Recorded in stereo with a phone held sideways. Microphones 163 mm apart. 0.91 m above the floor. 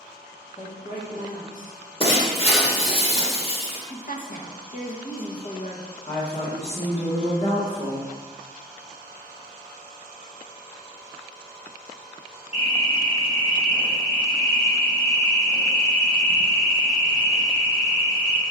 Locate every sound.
0.6 s a woman speaking: 45° left (ahead or behind), 1.2 m; by 1.8 s 60° left (ahead or behind), 1.7 m
2.0 s breaking glass: 35° left (ahead or behind), 0.9 m
3.9 s a woman speaking: 55° left (ahead or behind), 0.7 m
6.1 s a woman speaking: 15° left (ahead or behind), 1.1 m
12.5 s an alarm: 35° left (ahead or behind), 1.2 m